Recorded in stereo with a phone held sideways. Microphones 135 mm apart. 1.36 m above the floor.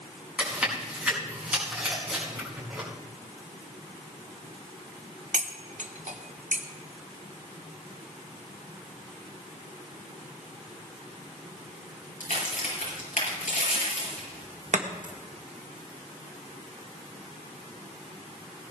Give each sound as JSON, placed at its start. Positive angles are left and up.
{"t": 0.4, "sound": "chewing", "side_deg": -10, "distance_m": 6.0}
{"t": 5.3, "sound": "cutlery clinking", "side_deg": -65, "distance_m": 1.2}
{"t": 12.2, "sound": "a crack", "side_deg": 75, "distance_m": 6.0}
{"t": 14.7, "sound": "chopping", "side_deg": -60, "distance_m": 1.3}